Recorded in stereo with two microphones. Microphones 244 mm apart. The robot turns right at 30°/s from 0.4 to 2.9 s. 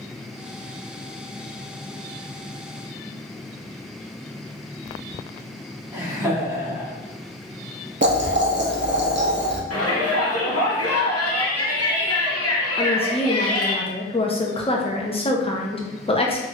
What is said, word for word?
Unless you, my dear mother, who are so clever and so kind, will execute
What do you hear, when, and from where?
5.9 s laughter: 15° right (ahead or behind), 1.4 m
8.0 s boiling: 50° right (ahead or behind), 0.6 m
9.7 s a shout: 75° left (ahead or behind), 0.9 m
12.8 s a woman speaking: 25° left (ahead or behind), 0.6 m